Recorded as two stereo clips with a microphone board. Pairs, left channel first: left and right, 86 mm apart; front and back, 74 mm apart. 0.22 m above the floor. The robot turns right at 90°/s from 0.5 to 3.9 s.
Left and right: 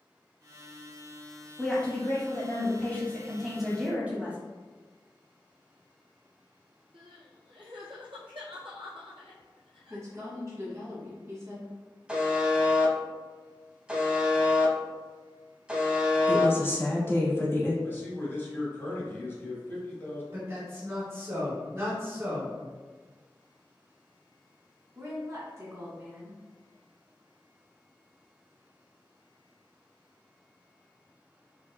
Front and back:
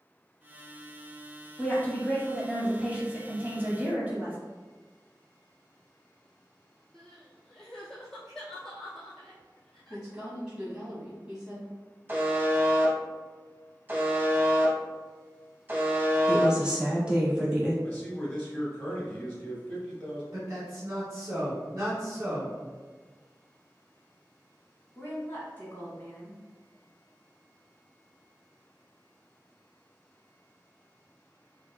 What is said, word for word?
We ought to be grateful that none of the patients it contains are dearer to us. It's gone into the gallery, he said. It was a sad day for the... I see where this year Carnegie is give fifty thousand... But that's not so. Not so. Reluctant, old man.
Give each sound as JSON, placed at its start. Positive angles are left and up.
{"t": 1.6, "sound": "a woman speaking", "azimuth_deg": 5, "distance_m": 1.1}
{"t": 6.9, "sound": "crying", "azimuth_deg": -85, "distance_m": 1.3}
{"t": 9.9, "sound": "a woman speaking", "azimuth_deg": -110, "distance_m": 1.2}
{"t": 12.1, "sound": "a buzzer", "azimuth_deg": -160, "distance_m": 0.7}
{"t": 16.3, "sound": "a woman speaking", "azimuth_deg": 115, "distance_m": 1.1}
{"t": 17.8, "sound": "a man speaking", "azimuth_deg": 60, "distance_m": 1.2}
{"t": 20.3, "sound": "a man speaking", "azimuth_deg": -130, "distance_m": 1.3}
{"t": 24.9, "sound": "a woman speaking", "azimuth_deg": -50, "distance_m": 1.4}